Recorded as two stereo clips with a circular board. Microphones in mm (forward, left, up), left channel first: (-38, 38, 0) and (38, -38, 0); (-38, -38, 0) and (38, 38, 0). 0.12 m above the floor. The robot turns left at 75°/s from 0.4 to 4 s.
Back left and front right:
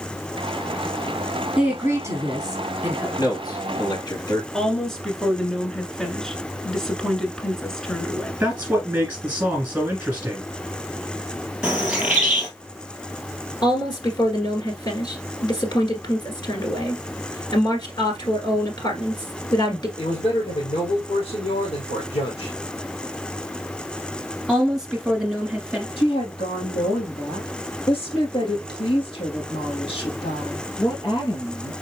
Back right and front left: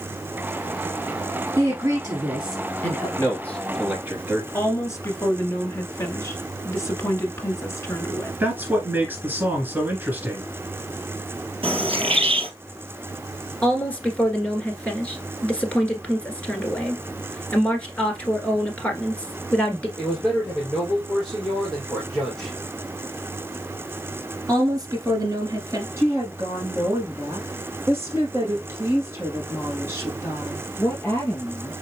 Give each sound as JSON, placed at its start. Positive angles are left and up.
{"t": 1.6, "sound": "a woman speaking", "azimuth_deg": 25, "distance_m": 1.6}
{"t": 3.2, "sound": "a man speaking", "azimuth_deg": 175, "distance_m": 2.0}
{"t": 4.5, "sound": "a woman speaking", "azimuth_deg": -145, "distance_m": 1.2}
{"t": 8.4, "sound": "a man speaking", "azimuth_deg": 5, "distance_m": 1.5}
{"t": 11.6, "sound": "a bird", "azimuth_deg": 35, "distance_m": 2.0}
{"t": 13.6, "sound": "a woman speaking", "azimuth_deg": 150, "distance_m": 1.5}
{"t": 20.0, "sound": "a man speaking", "azimuth_deg": 140, "distance_m": 2.5}
{"t": 24.5, "sound": "a woman speaking", "azimuth_deg": 35, "distance_m": 1.8}
{"t": 26.0, "sound": "a woman speaking", "azimuth_deg": 110, "distance_m": 3.5}
{"t": 30.8, "sound": "a woman speaking", "azimuth_deg": 155, "distance_m": 3.0}